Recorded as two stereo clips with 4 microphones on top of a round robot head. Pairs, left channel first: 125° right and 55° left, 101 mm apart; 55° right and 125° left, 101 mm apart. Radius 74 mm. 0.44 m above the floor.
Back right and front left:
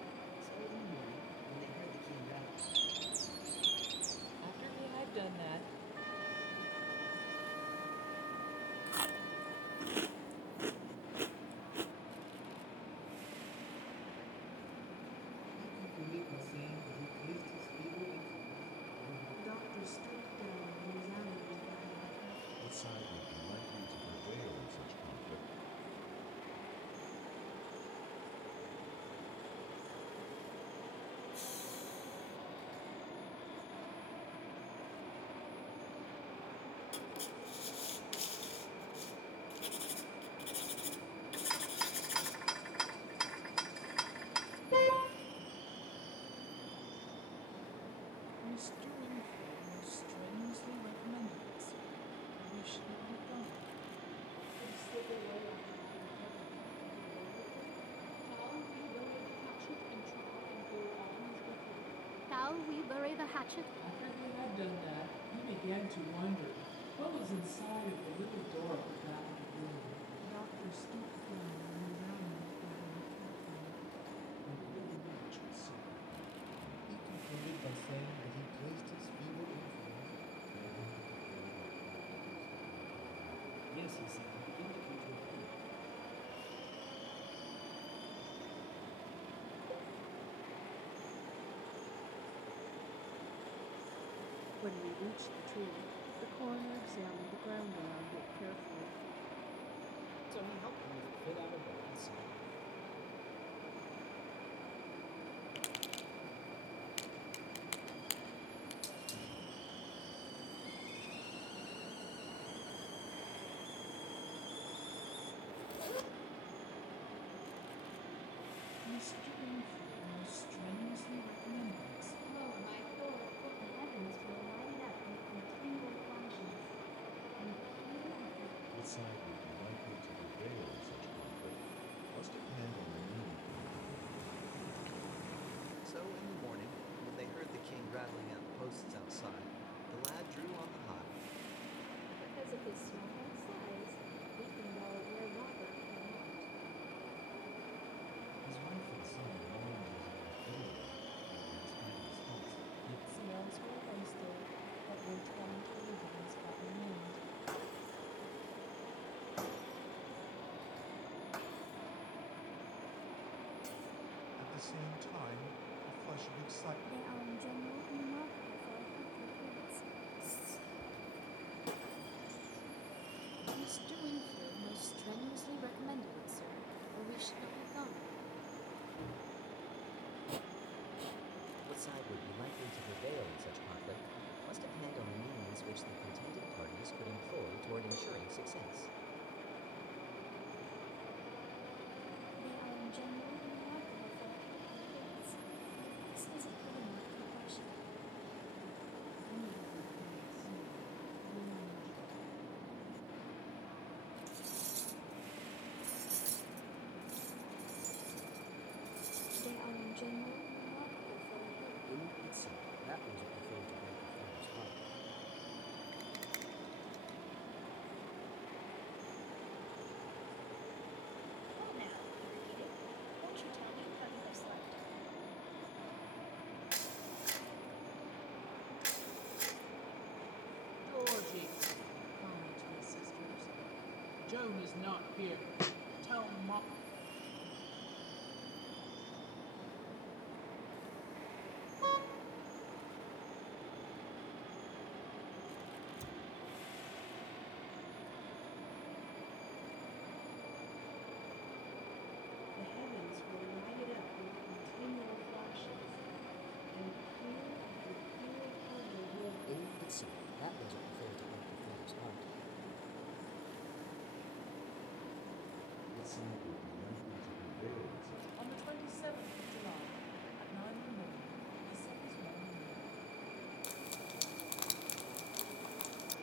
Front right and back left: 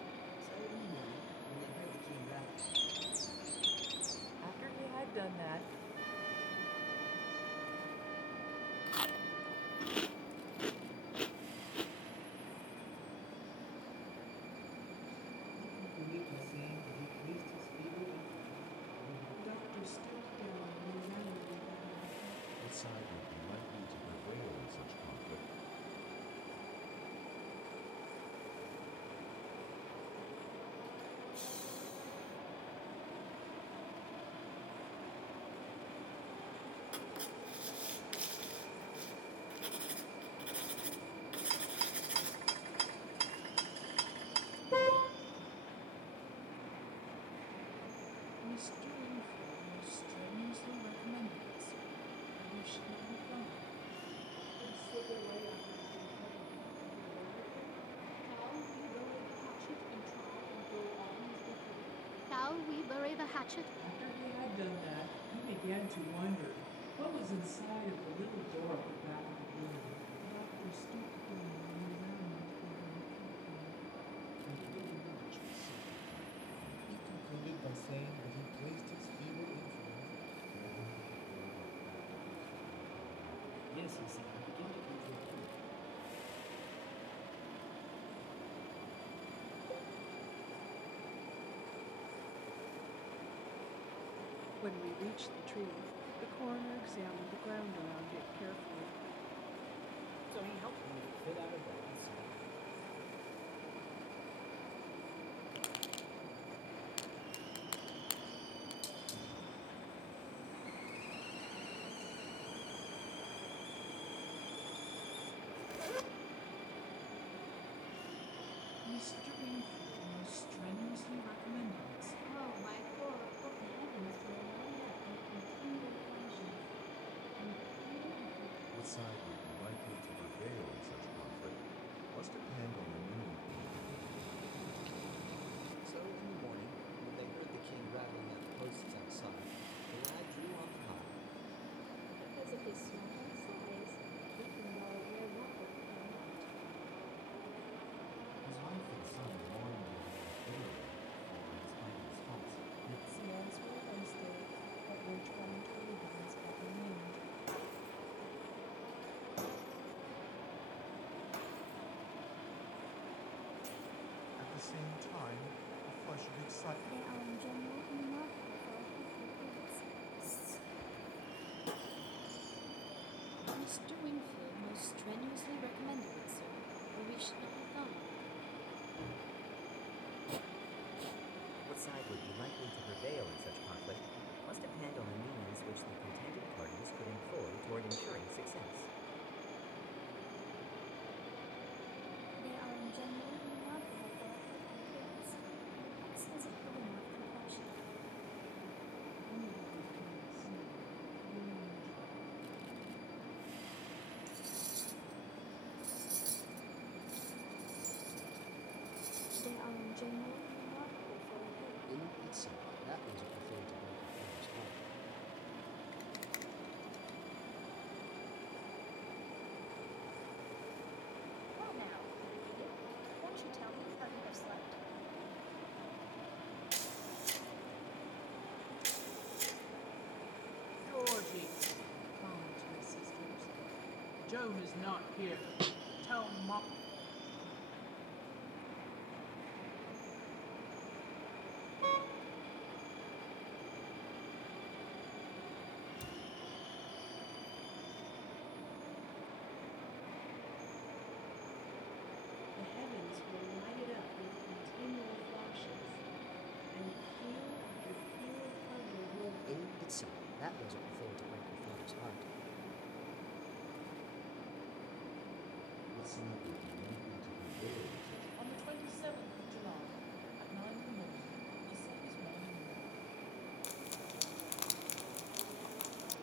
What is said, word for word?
After you have done that, what side would be likely to prevail in such conflict? Mister Winfield strenuously recommended us. We should not have gone. Shall we bury the hatchet and try and go on as before? After he had done that, he began to wonder what was inside of the little door at the back of the room. Doctor stooped down and examined the and pretty much said. He concluded by saying that he placed his feeble influence. Yes, he said, I begin to come to a point. When we reached the tree, the coroner examined the ground around it carefully. So he helped me fit out of bed and said, Mister Winfield strenuously recommended us. Oh, my poor, poor heavens, for a long night of continual conscience. What side would be likely to prevail in such conflict must depend on the mood. So in the morning, when they heard the king rattling at the posts outside, the lad drew on the hive. Because of his small size, he can know where Robert came out. His wife and son longed to have a baby for his uncle's house. The answer Wednesday, but which one occasions have remained. At the same time, a flush of excitement. They are in general remarkable for a healthy appearance. Mister Winfield most strenuously recommended it, sir, or we should not have gone. What side would be likely to prevail in such conflict must depend on the means which the contending parties could employ toward ensuring success. They are in general remarkable for their appearance. Excellence of government compassion. They are in general remarkable for their hair. In itself, that was a preferred to break the father's heart. Well now, Edith, won't you tell me how you have slept? Georgie, come to his sisters. Joan is not here. Tell Mom. The heavens were lighted up with continual flashes, and clear after clear harbor rolled. In itself, that was a preferred to break the father's heart. What side would be likely to prevail in such? On the twenty-seventh of July, at nine in the morning, he set his morning meal.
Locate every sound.
0.4 s a man speaking: 110° right, 8 m
2.6 s a bird: 30° left, 2.5 m
4.4 s a woman speaking: 60° left, 2.0 m
6.0 s a trumpet: 125° left, 3.5 m
8.9 s chewing: 15° left, 0.8 m
15.6 s a man speaking: 145° left, 9 m
19.4 s a woman speaking: 70° right, 5.5 m
22.6 s a man speaking: 95° right, 2.5 m
31.3 s laughter: 135° right, 4 m
36.9 s writing: 155° right, 2.5 m
41.3 s a rattle: 140° left, 0.6 m
44.7 s a car horn: 125° right, 3.5 m
48.4 s a woman speaking: 85° left, 2.5 m
54.6 s a woman speaking: 160° right, 8.5 m
58.2 s a woman speaking: 95° right, 10 m
62.3 s a woman speaking: 5° left, 0.7 m
63.8 s a woman speaking: 175° right, 8.5 m
70.2 s a woman speaking: 45° right, 3 m
74.5 s a man speaking: 155° right, 7 m
76.9 s a man speaking: 85° right, 2.0 m
80.5 s a man speaking: 85° right, 8.5 m
83.7 s a man speaking: 85° right, 7 m
89.7 s a cowbell: 5° left, 1.3 m
94.6 s a woman speaking: 40° left, 0.8 m
100.3 s a man speaking: 165° right, 2.5 m
105.5 s tapping: 100° right, 1.9 m
108.8 s a hiss: 90° right, 6.5 m
115.4 s a zipper: 150° right, 2.5 m
118.8 s a woman speaking: 140° right, 5.5 m
122.2 s a woman speaking: 135° right, 5.5 m
123.6 s a woman speaking: 150° left, 4.5 m
128.7 s a man speaking: 120° right, 2.5 m
133.5 s boiling: 165° left, 2.5 m
135.8 s a man speaking: 140° left, 2 m
140.0 s a crack: 65° left, 1.4 m
142.2 s a woman speaking: 130° left, 2 m
148.4 s a man speaking: 125° right, 5 m
153.1 s a woman speaking: 75° right, 3 m
157.5 s breaking glass: 150° left, 9.5 m
164.4 s a man speaking: 10° left, 2.5 m
166.8 s a woman speaking: 85° left, 0.8 m
170.2 s whispering: 80° right, 7 m
171.7 s breaking glass: 85° right, 6.5 m
173.5 s a woman speaking: 95° left, 1.5 m
179.0 s a cupboard door: 140° right, 9 m
180.3 s footsteps: 90° left, 0.6 m
181.7 s a man speaking: 15° left, 1.9 m
187.9 s a cowbell: 165° left, 8.5 m
192.4 s a woman speaking: 160° right, 3.5 m
199.3 s a woman speaking: straight behind, 7.5 m
204.3 s cutlery clinking: 75° left, 1.6 m
209.4 s a woman speaking: 105° right, 1.7 m
211.9 s a man speaking: 120° left, 1.5 m
215.9 s a rattle: straight ahead, 0.6 m
221.6 s a woman speaking: 70° left, 2.5 m
226.7 s a camera shutter: 135° left, 4 m
230.9 s a woman speaking: 20° left, 3.5 m
235.6 s a snare drum: 170° left, 0.5 m
241.8 s a car horn: 105° left, 2 m
246.0 s a cupboard door: 10° right, 3.5 m
252.6 s a woman speaking: 145° right, 9 m
259.5 s a man speaking: 140° right, 1.2 m
265.9 s a man speaking: 175° left, 8 m
268.4 s a woman speaking: 175° left, 4 m
273.6 s frying: 85° right, 1.6 m